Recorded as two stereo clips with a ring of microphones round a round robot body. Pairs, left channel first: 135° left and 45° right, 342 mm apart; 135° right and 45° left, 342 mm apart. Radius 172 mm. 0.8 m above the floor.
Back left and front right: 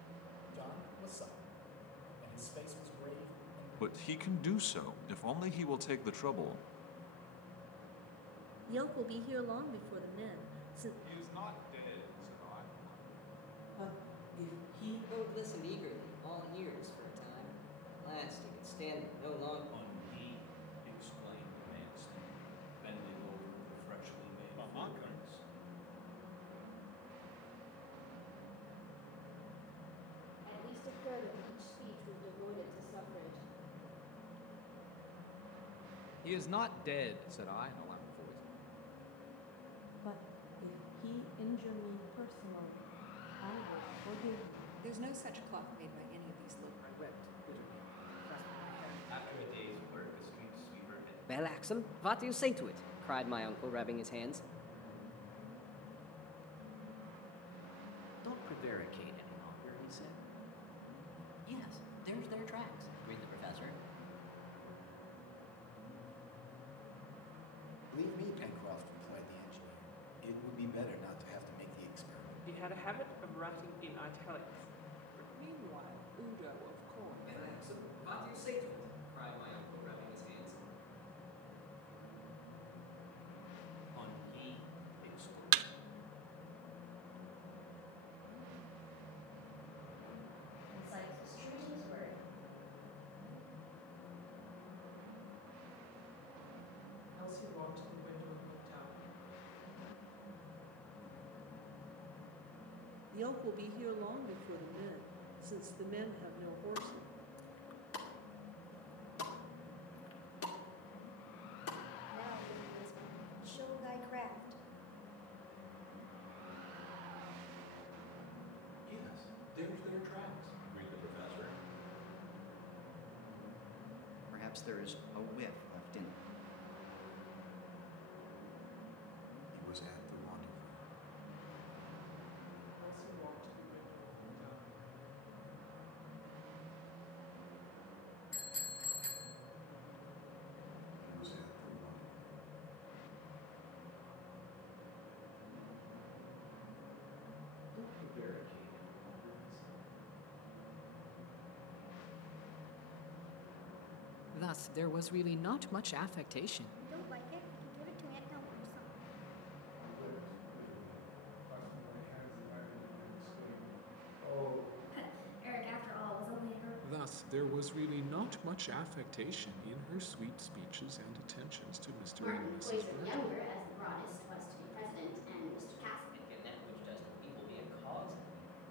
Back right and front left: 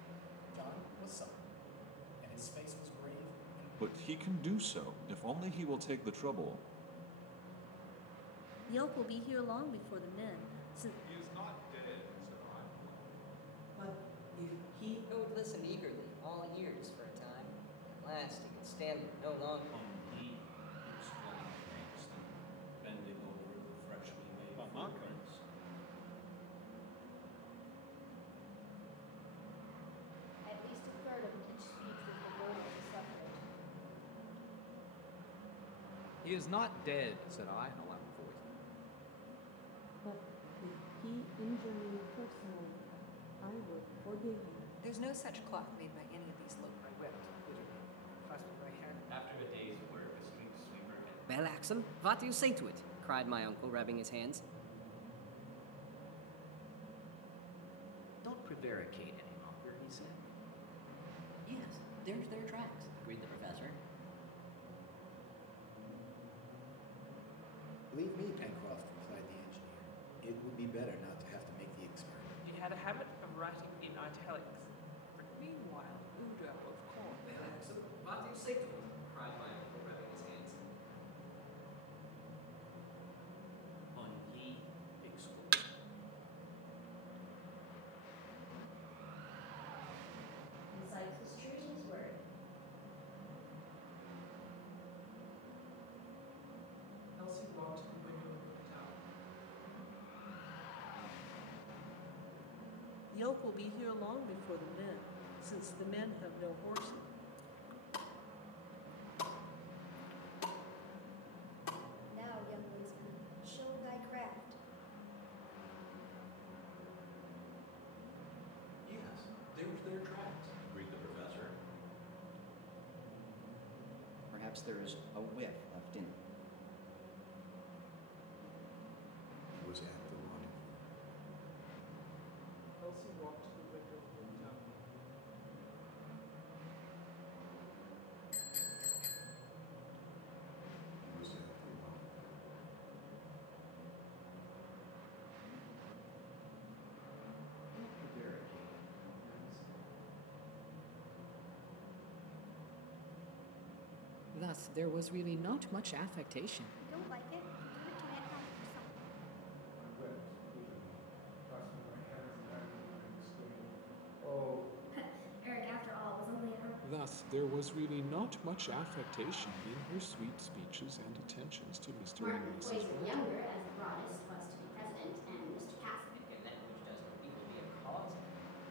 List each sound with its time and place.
0.5 s a man speaking: 150° right, 4 m
3.8 s a man speaking: 115° left, 0.6 m
8.7 s a woman speaking: 90° right, 0.9 m
11.0 s a man speaking: 170° left, 3 m
13.8 s a woman speaking: 115° left, 6.5 m
15.1 s a man speaking: 155° right, 3 m
19.7 s a man speaking: 120° left, 3.5 m
24.6 s a man speaking: 135° left, 1.7 m
30.4 s a woman speaking: 145° right, 1.8 m
36.2 s a man speaking: straight behind, 0.5 m
40.0 s a woman speaking: 150° left, 1.1 m
44.8 s a woman speaking: 115° right, 1.7 m
46.8 s a man speaking: 170° right, 2 m
49.1 s a man speaking: 90° left, 4.5 m
51.3 s a man speaking: 45° left, 0.6 m
58.2 s a man speaking: straight behind, 1.6 m
61.5 s a man speaking: 110° left, 2 m
67.9 s a man speaking: 160° left, 2.5 m
72.5 s a woman speaking: 140° right, 2.5 m
75.3 s a woman speaking: 120° right, 1.6 m
77.2 s a man speaking: 135° left, 10 m
84.0 s a man speaking: 170° left, 3 m
85.5 s a thud: 15° right, 0.5 m
90.7 s a woman speaking: 145° left, 4.5 m
97.2 s a woman speaking: 120° left, 9.5 m
103.1 s a woman speaking: 110° right, 1.6 m
106.8 s a pop: 175° right, 2.5 m
112.1 s a woman speaking: 115° left, 3.5 m
118.9 s a man speaking: 135° left, 10 m
124.3 s a man speaking: 115° left, 1.4 m
129.5 s a man speaking: 155° left, 2.5 m
132.8 s a woman speaking: 140° left, 2 m
138.3 s a bicycle bell: 175° right, 3 m
141.0 s a man speaking: 175° right, 7.5 m
147.7 s a man speaking: 125° left, 8.5 m
154.3 s a man speaking: 105° left, 0.5 m
156.8 s a woman speaking: 105° right, 1.9 m
159.8 s a man speaking: 130° left, 4 m
164.9 s a woman speaking: 125° left, 9.5 m
166.8 s a man speaking: 15° right, 0.7 m
172.2 s a woman speaking: 140° left, 8 m
176.1 s a man speaking: 145° left, 6.5 m